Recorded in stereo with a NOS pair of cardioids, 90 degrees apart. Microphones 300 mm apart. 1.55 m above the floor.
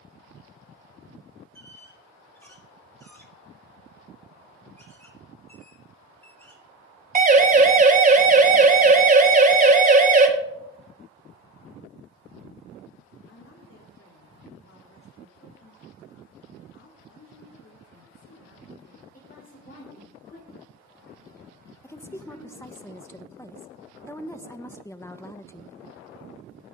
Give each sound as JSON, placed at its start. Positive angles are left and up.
{"t": 1.6, "sound": "a squeak", "azimuth_deg": 5, "distance_m": 3.5}
{"t": 7.2, "sound": "a siren", "azimuth_deg": -25, "distance_m": 2.5}
{"t": 13.3, "sound": "a woman speaking", "azimuth_deg": 45, "distance_m": 6.5}
{"t": 19.1, "sound": "a woman speaking", "azimuth_deg": 30, "distance_m": 5.5}
{"t": 21.8, "sound": "a woman speaking", "azimuth_deg": 10, "distance_m": 1.4}